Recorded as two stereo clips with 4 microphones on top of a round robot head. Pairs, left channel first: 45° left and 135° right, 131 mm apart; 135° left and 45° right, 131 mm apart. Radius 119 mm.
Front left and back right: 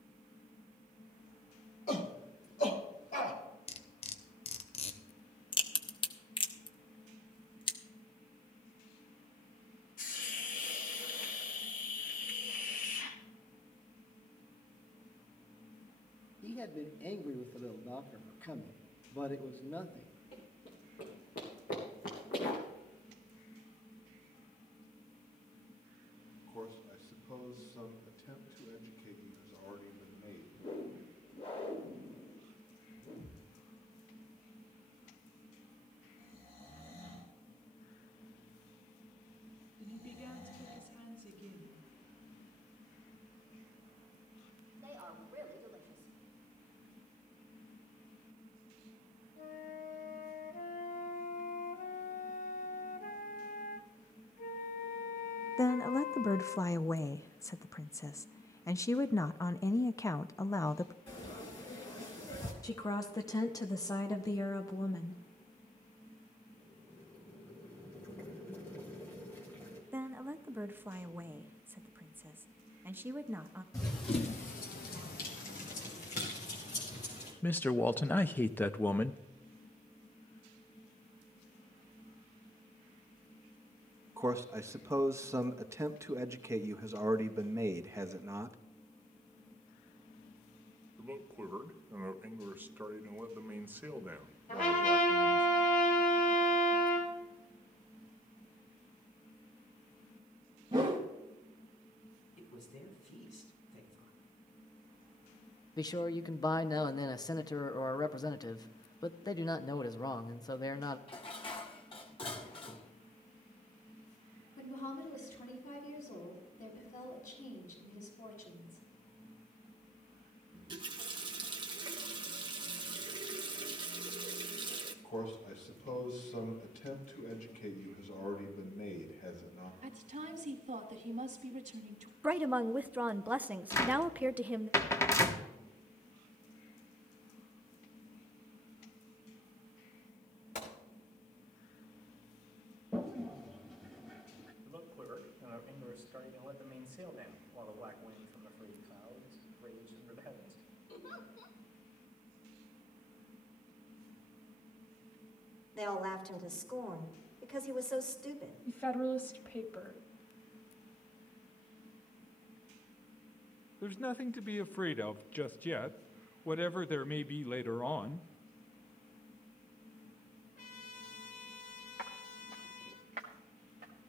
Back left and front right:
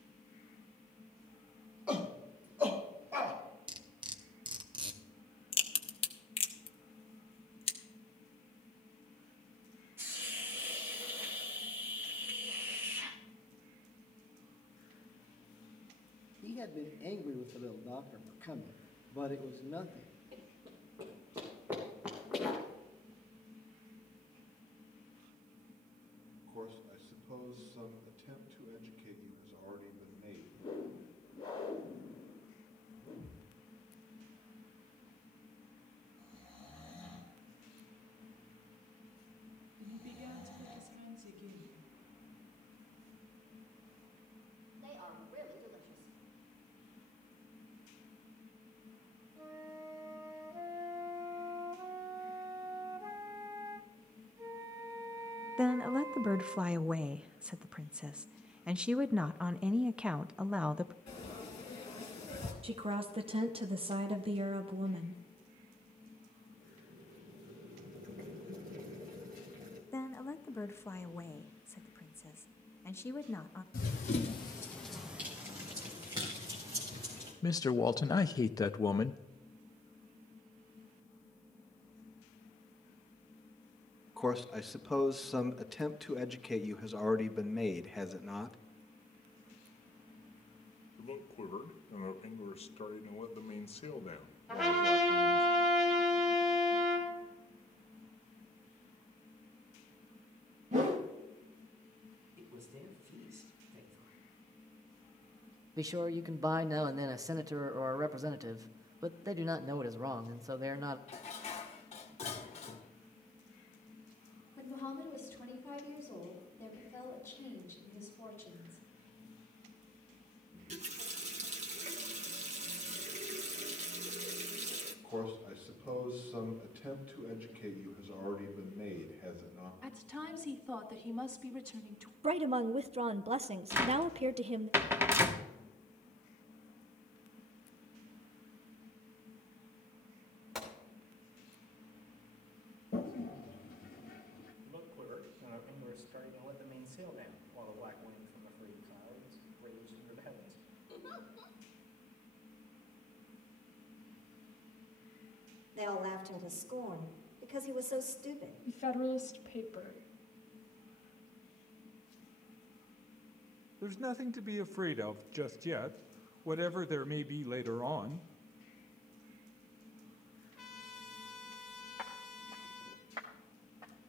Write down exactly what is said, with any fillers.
He had been angry with the little doctor for coming, but it was nothing. Of course, I suppose some attempt to educate you has already been made. He began to kick his hands again. They are really delicious. Then let the bird fly away, said the princess, and she would not on any account allow the... She crossed the tent to the side of the Arab woman. Then let the bird fly away, said the princess, and she would not on... Mister Walton, I hate that woman. Of course, I suppose some attempt to educate you has already been made, has it not? The boat quivered, and our anglers started to let the mainsail down. It was their feast, they thought. Be sure you can buy now and then a senator or a representative, but they do not know it is wrong, and so they are not... Muhammad was twenty-five years old, there befell a change in his fortunes. Of course, I suppose some attempt to educate you has already been made, has it not? At times he thought that he must be returning to... Bright among withdrawn blessings now appeared to him... starting to let the mainsail down, while the black wind from the furry clouds raged under the heavens. They all laughed him to scorn, because he was so stupid. Federalist paper. There's nothing to be afraid of just yet, whatever there may be later on.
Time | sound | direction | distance
1.9 | a shout | 35° left | 4 m
3.7 | cutlery clinking | 5° left | 0.9 m
5.5 | a crack | 95° left | 1.1 m
10.0 | a hiss | 25° left | 1.4 m
16.4 | a man speaking | 95° left | 1.2 m
20.3 | running footsteps | straight ahead | 4 m
26.5 | a man speaking | 15° right | 2 m
30.5 | a whoosh | 80° left | 2.5 m
36.2 | snoring | 50° left | 5 m
39.8 | a woman speaking | 30° right | 5.5 m
44.8 | a woman speaking | 60° right | 3 m
49.4 | a flute | 20° left | 0.7 m
55.6 | a woman speaking | 25° left | 0.5 m
61.1 | frying | 90° left | 3 m
62.6 | a woman speaking | 10° right | 0.9 m
66.6 | boiling | 25° right | 2.0 m
69.9 | a woman speaking | 175° left | 0.9 m
73.7 | running footsteps | 110° left | 1.5 m
77.4 | a man speaking | 105° left | 0.6 m
84.2 | a man speaking | 135° right | 0.9 m
91.0 | a man speaking | 155° left | 1.1 m
94.5 | a trumpet | 40° left | 6 m
100.7 | a whoosh | 75° right | 2 m
102.4 | a woman speaking | 25° left | 6.5 m
105.8 | a man speaking | 5° left | 0.7 m
111.1 | dishes clattering | 95° left | 1.4 m
114.6 | a woman speaking | 60° left | 5.5 m
120.5 | a running tap | 80° right | 1.3 m
125.0 | a man speaking | 30° left | 4.5 m
129.8 | a woman speaking | 120° right | 2.5 m
132.2 | a woman speaking | 60° right | 0.7 m
133.7 | a cupboard door | 5° left | 1.2 m
140.6 | a gunshot | 40° left | 3 m
142.9 | a toilet flushing | 135° left | 0.5 m
144.7 | a man speaking | 55° right | 4 m
150.9 | a giggle | 70° left | 1.6 m
155.8 | a woman speaking | 40° right | 3 m
158.7 | a woman speaking | 120° left | 1.4 m
163.8 | a man speaking | 15° right | 0.6 m
170.6 | a trumpet | 45° left | 5.5 m
172.0 | footsteps | 30° left | 0.8 m